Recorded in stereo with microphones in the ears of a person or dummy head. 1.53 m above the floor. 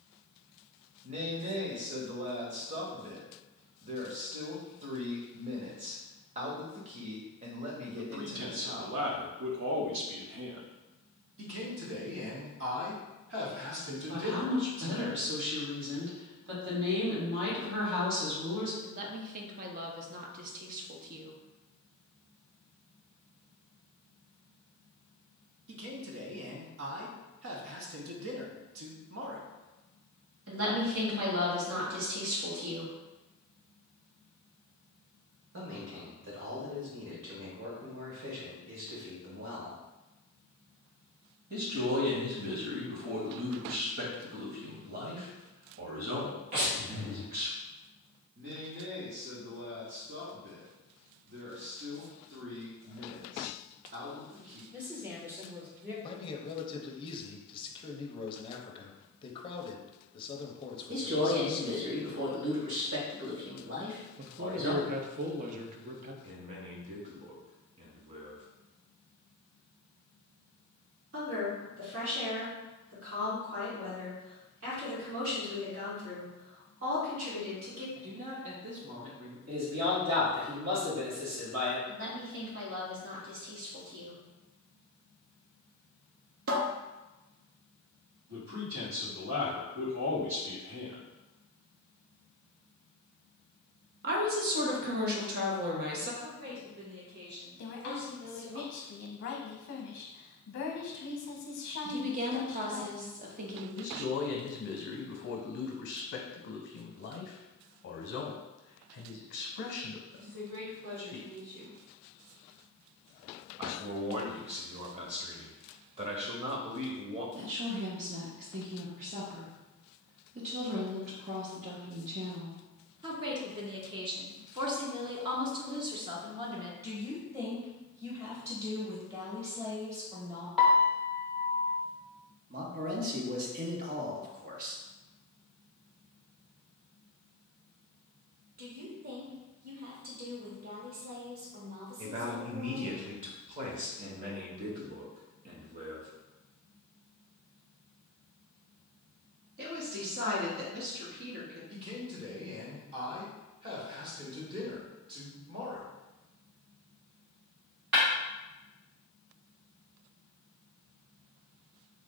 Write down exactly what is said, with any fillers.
Nay, nay, said the lad, stop a bit. There are still three minutes. Out with the key and let me get into this house. The pretense of the latter would always be at hand. He came today, and I have asked him to but dinner. How much better, so she reasoned, that the name and might of her house as rulers. Let me think my love is not distasteful to you. He came today, and I have asked him to dinner tomorrow. And let me think my love is not distasteful to you. But maintain that all that is needed to make work more efficient is to feed them well. His joy and his misery before the ludicrous spectacle of human life are his own. Nay, nay, said the lad, stop a bit. There are still three minutes. Out of the key. Missus Anderson was very... Finding it relatively easy to secure Negroes in Africa, they crowded the southern ports with... His joy and his misery before the ludicrous spectacle of human life are his own. Had full leisure to protect. And many did look and live. Hunger, the fresh air, the calm, quiet weather, after the commotions we had gone through, all contributed to get... Do not at this moment... It is beyond doubt that he must have been assisted by it. Let me think my love is not distasteful to you. The pretense of the latter would always be at hand. I was a sort of commercial traveler myself. How great had been the occasion. They were absolutely richly and brightly furnished. Burnished recesses shining. He began the process of thinking his joy and his misery before the ludicrous spectacle of human life are his own, and his expression of them. It's a great pleasure to meet you. I forewarn you, Signor Pastrini, that I shall not believe one. At Shoreham Snacks, thinking of her supper, the children looked across the darkening channel. How great had been the occasion, forcing Lily almost to lose herself in wonderment. Do you think you have to do with galley slaves or not? Montmorency was in it all, of course. Do you think you have to do with galley slaves or novices? A battle immediately took place, and many did look and live. It was decided that Mister Peter could... He came today, and I have asked him to dinner tomorrow.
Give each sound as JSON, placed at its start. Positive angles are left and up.
{"t": 1.0, "sound": "a man speaking", "side_deg": -35, "distance_m": 0.8}
{"t": 7.9, "sound": "a man speaking", "side_deg": -60, "distance_m": 0.6}
{"t": 11.4, "sound": "a man speaking", "side_deg": -60, "distance_m": 1.0}
{"t": 14.1, "sound": "a woman speaking", "side_deg": -70, "distance_m": 1.6}
{"t": 18.8, "sound": "a woman speaking", "side_deg": -50, "distance_m": 0.6}
{"t": 25.7, "sound": "a man speaking", "side_deg": -70, "distance_m": 0.8}
{"t": 30.5, "sound": "a woman speaking", "side_deg": -80, "distance_m": 1.3}
{"t": 35.5, "sound": "a man speaking", "side_deg": -65, "distance_m": 1.5}
{"t": 41.5, "sound": "a man speaking", "side_deg": -45, "distance_m": 1.2}
{"t": 46.5, "sound": "breathing", "side_deg": -40, "distance_m": 0.8}
{"t": 48.4, "sound": "a man speaking", "side_deg": -55, "distance_m": 1.3}
{"t": 54.7, "sound": "a woman speaking", "side_deg": -10, "distance_m": 0.8}
{"t": 56.0, "sound": "a man speaking", "side_deg": 25, "distance_m": 0.6}
{"t": 60.9, "sound": "a man speaking", "side_deg": -65, "distance_m": 1.5}
{"t": 64.2, "sound": "a man speaking", "side_deg": -45, "distance_m": 0.5}
{"t": 66.2, "sound": "a man speaking", "side_deg": -35, "distance_m": 1.1}
{"t": 71.1, "sound": "a woman speaking", "side_deg": -75, "distance_m": 1.8}
{"t": 78.0, "sound": "a man speaking", "side_deg": -45, "distance_m": 0.7}
{"t": 79.5, "sound": "a man speaking", "side_deg": -75, "distance_m": 1.6}
{"t": 81.9, "sound": "a woman speaking", "side_deg": -75, "distance_m": 1.5}
{"t": 86.5, "sound": "a cupboard door", "side_deg": -55, "distance_m": 0.6}
{"t": 88.3, "sound": "a man speaking", "side_deg": -85, "distance_m": 1.9}
{"t": 94.0, "sound": "a woman speaking", "side_deg": -55, "distance_m": 0.9}
{"t": 96.2, "sound": "a woman speaking", "side_deg": -50, "distance_m": 0.8}
{"t": 97.6, "sound": "a woman speaking", "side_deg": 55, "distance_m": 0.8}
{"t": 101.8, "sound": "a woman speaking", "side_deg": -40, "distance_m": 0.8}
{"t": 103.8, "sound": "a man speaking", "side_deg": 65, "distance_m": 0.8}
{"t": 110.2, "sound": "a woman speaking", "side_deg": -70, "distance_m": 1.5}
{"t": 113.6, "sound": "a man speaking", "side_deg": -30, "distance_m": 0.7}
{"t": 117.3, "sound": "a woman speaking", "side_deg": -40, "distance_m": 0.7}
{"t": 123.0, "sound": "a woman speaking", "side_deg": -30, "distance_m": 0.7}
{"t": 126.8, "sound": "a woman speaking", "side_deg": -20, "distance_m": 1.4}
{"t": 130.6, "sound": "a piano", "side_deg": 0, "distance_m": 0.6}
{"t": 132.5, "sound": "a man speaking", "side_deg": -50, "distance_m": 0.7}
{"t": 138.6, "sound": "a woman speaking", "side_deg": -45, "distance_m": 0.8}
{"t": 142.0, "sound": "a man speaking", "side_deg": -35, "distance_m": 0.7}
{"t": 144.0, "sound": "a man speaking", "side_deg": -50, "distance_m": 0.5}
{"t": 149.6, "sound": "a woman speaking", "side_deg": -55, "distance_m": 1.2}
{"t": 151.7, "sound": "a man speaking", "side_deg": -30, "distance_m": 1.3}
{"t": 157.9, "sound": "breaking glass", "side_deg": -50, "distance_m": 1.1}